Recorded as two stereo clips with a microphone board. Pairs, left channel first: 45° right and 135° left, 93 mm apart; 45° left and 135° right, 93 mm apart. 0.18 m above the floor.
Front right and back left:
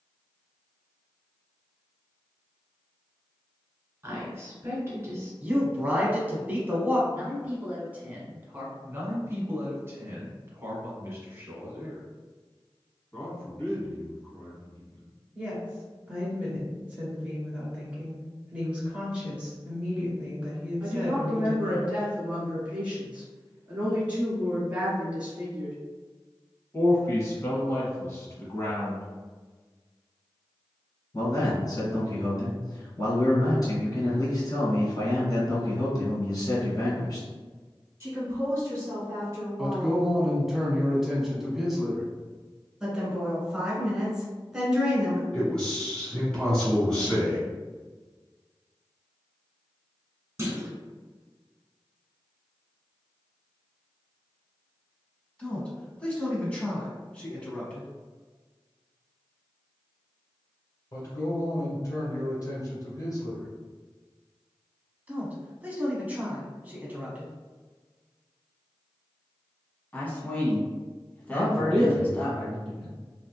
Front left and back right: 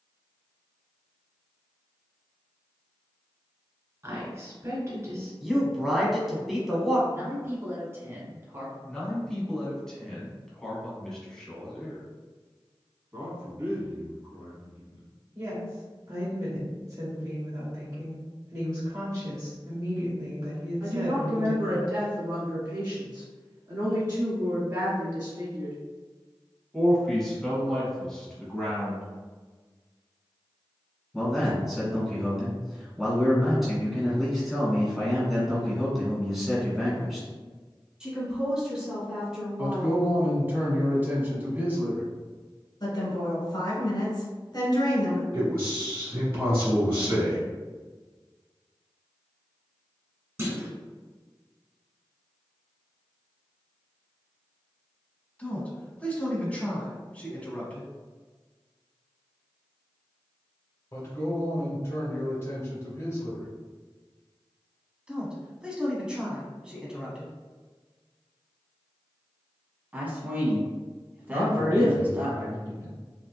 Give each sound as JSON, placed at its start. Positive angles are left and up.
{"t": 4.0, "sound": "a woman speaking", "azimuth_deg": 180, "distance_m": 1.7}
{"t": 5.4, "sound": "a man speaking", "azimuth_deg": 135, "distance_m": 1.0}
{"t": 7.1, "sound": "a man speaking", "azimuth_deg": -170, "distance_m": 1.4}
{"t": 8.8, "sound": "a man speaking", "azimuth_deg": 120, "distance_m": 1.2}
{"t": 13.1, "sound": "a man speaking", "azimuth_deg": -100, "distance_m": 1.4}
{"t": 15.3, "sound": "a woman speaking", "azimuth_deg": -160, "distance_m": 1.7}
{"t": 20.8, "sound": "a woman speaking", "azimuth_deg": -160, "distance_m": 1.2}
{"t": 26.7, "sound": "a man speaking", "azimuth_deg": -35, "distance_m": 1.3}
{"t": 31.1, "sound": "a man speaking", "azimuth_deg": -50, "distance_m": 1.7}
{"t": 38.0, "sound": "a woman speaking", "azimuth_deg": 155, "distance_m": 1.7}
{"t": 39.6, "sound": "a man speaking", "azimuth_deg": -145, "distance_m": 1.2}
{"t": 42.8, "sound": "a woman speaking", "azimuth_deg": 55, "distance_m": 1.7}
{"t": 45.3, "sound": "a man speaking", "azimuth_deg": -110, "distance_m": 1.8}
{"t": 50.4, "sound": "a clunk", "azimuth_deg": 175, "distance_m": 0.9}
{"t": 55.4, "sound": "a man speaking", "azimuth_deg": 5, "distance_m": 1.1}
{"t": 60.9, "sound": "a man speaking", "azimuth_deg": -10, "distance_m": 1.9}
{"t": 65.1, "sound": "a man speaking", "azimuth_deg": 165, "distance_m": 1.0}
{"t": 69.9, "sound": "a man speaking", "azimuth_deg": -90, "distance_m": 1.1}
{"t": 71.3, "sound": "a man speaking", "azimuth_deg": -115, "distance_m": 1.8}